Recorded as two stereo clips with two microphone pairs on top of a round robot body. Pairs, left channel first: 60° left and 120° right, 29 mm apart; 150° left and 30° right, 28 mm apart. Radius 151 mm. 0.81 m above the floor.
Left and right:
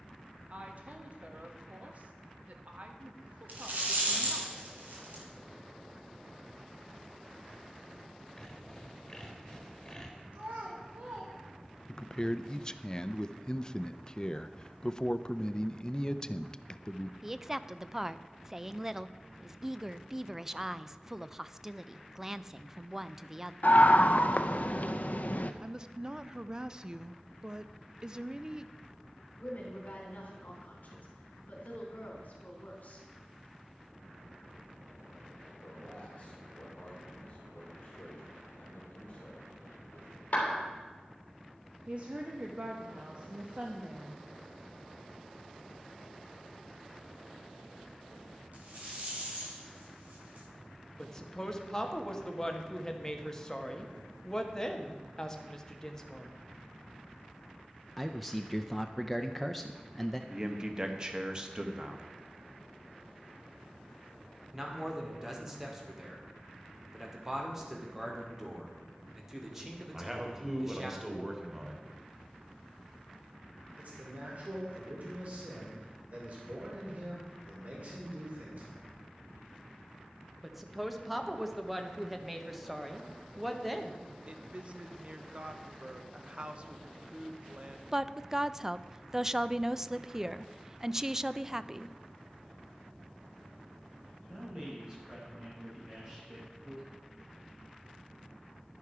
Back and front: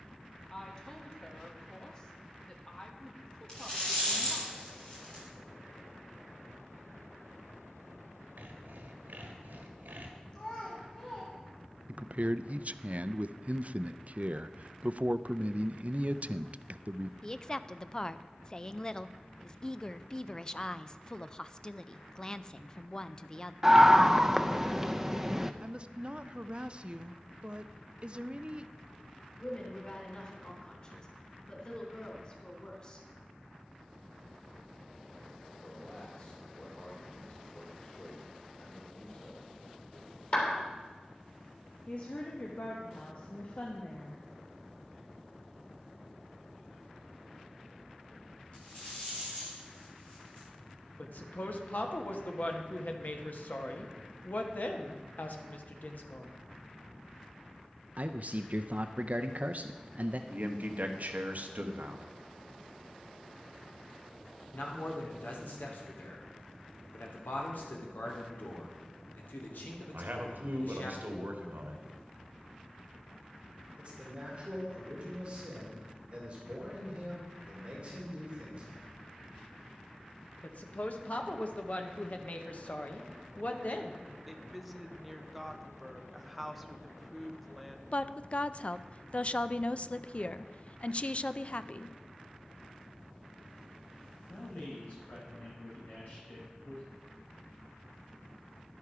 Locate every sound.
0.5 s a woman speaking: 140° right, 1.8 m
3.5 s a rattle: 140° right, 2.5 m
8.4 s sawing: 10° right, 1.2 m
10.3 s a child speaking: 145° right, 1.7 m
11.9 s a man speaking: straight ahead, 0.5 m
17.2 s a woman speaking: 165° right, 0.6 m
23.6 s a scream: 50° left, 0.6 m
25.6 s a woman speaking: 65° right, 0.6 m
29.4 s a woman speaking: 100° left, 4 m
35.6 s a man speaking: 110° left, 3.5 m
40.3 s a clap: 105° left, 3 m
41.9 s a woman speaking: 160° right, 1.2 m
48.5 s a rattle: 155° right, 5.5 m
51.0 s a woman speaking: 140° left, 1.7 m
58.0 s a man speaking: 30° right, 0.7 m
60.3 s a man speaking: 55° right, 1.4 m
64.5 s a man speaking: 170° left, 2.5 m
69.9 s a man speaking: 40° right, 1.9 m
73.8 s a man speaking: 80° right, 2.5 m
80.4 s a woman speaking: 165° left, 1.4 m
84.3 s a woman speaking: 115° right, 1.3 m
87.9 s a woman speaking: straight behind, 0.5 m
94.3 s a man speaking: straight behind, 6.5 m